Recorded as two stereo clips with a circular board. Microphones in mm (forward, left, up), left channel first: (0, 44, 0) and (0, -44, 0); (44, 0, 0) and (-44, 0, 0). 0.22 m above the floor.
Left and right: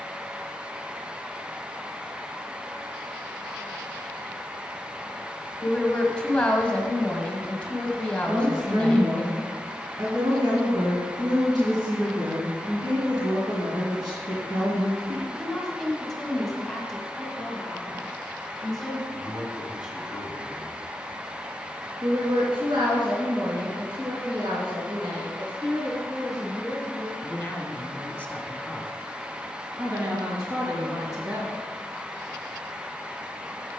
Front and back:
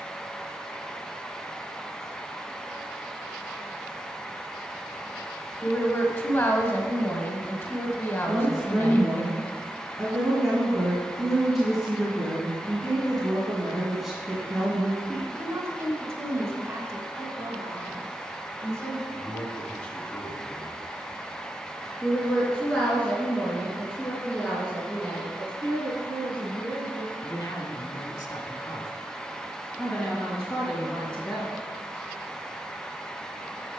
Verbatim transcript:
We work two hours every morning and two or three hours Let's every learn night. more. A little yellow bird flew into the cedar wood and Jacob wrote the letter which Jacob would. He could not think the twins had acted quite right about him. And so you want the picture earlier. We would work two hours every morning and two or three hours every night, but here the quarters are very different. We had them mixed up in half. And then on Friday we went to bed.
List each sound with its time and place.
5.6 s a woman speaking: 25° left, 1.3 m
8.3 s a woman speaking: 95° right, 2.5 m
15.3 s a woman speaking: 170° left, 1.5 m
19.1 s a man speaking: 25° right, 1.3 m
22.0 s a woman speaking: 75° right, 3 m
25.6 s a woman speaking: 175° left, 2 m
27.2 s a man speaking: 25° left, 1.6 m
29.8 s a woman speaking: 70° right, 1.8 m